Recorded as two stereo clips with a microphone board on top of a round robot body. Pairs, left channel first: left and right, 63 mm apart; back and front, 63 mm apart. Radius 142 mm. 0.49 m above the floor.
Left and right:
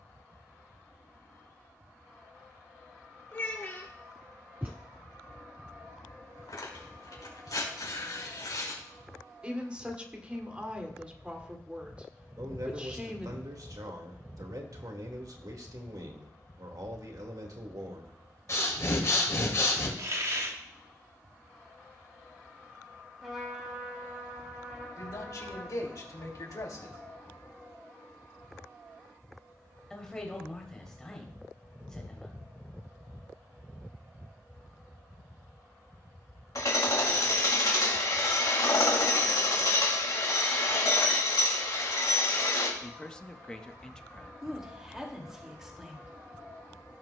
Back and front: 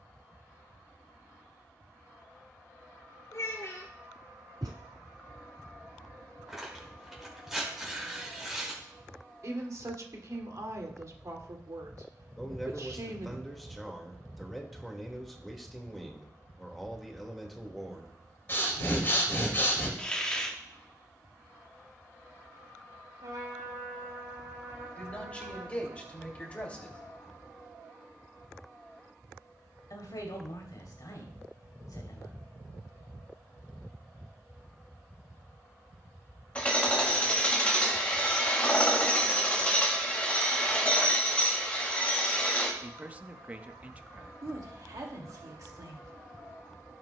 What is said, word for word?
Even such became I at those proffered words, Oh, but never was the shame and thunder's jar, the red tornado's wasting wing, or all the elemental war. Did not she engage to make your dresses? I'm afraid old Martha is dying, said Emma. A person of greater enterprise. Good heavens, he exclaimed.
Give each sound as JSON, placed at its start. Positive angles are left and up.
{"t": 3.3, "sound": "a child speaking", "azimuth_deg": 145, "distance_m": 5.0}
{"t": 4.6, "sound": "a thud", "azimuth_deg": -25, "distance_m": 0.5}
{"t": 6.5, "sound": "tearing paper", "azimuth_deg": 85, "distance_m": 4.0}
{"t": 9.4, "sound": "a woman speaking", "azimuth_deg": -20, "distance_m": 2.5}
{"t": 12.4, "sound": "a man speaking", "azimuth_deg": -90, "distance_m": 1.9}
{"t": 18.5, "sound": "breathing", "azimuth_deg": 125, "distance_m": 4.5}
{"t": 20.0, "sound": "a hiss", "azimuth_deg": -105, "distance_m": 1.8}
{"t": 23.2, "sound": "a trumpet", "azimuth_deg": -10, "distance_m": 5.0}
{"t": 25.0, "sound": "a man speaking", "azimuth_deg": 110, "distance_m": 2.5}
{"t": 29.9, "sound": "a man speaking", "azimuth_deg": 170, "distance_m": 3.5}
{"t": 36.5, "sound": "hammering", "azimuth_deg": 110, "distance_m": 2.5}
{"t": 42.8, "sound": "a man speaking", "azimuth_deg": 30, "distance_m": 1.0}
{"t": 44.4, "sound": "a woman speaking", "azimuth_deg": -10, "distance_m": 2.0}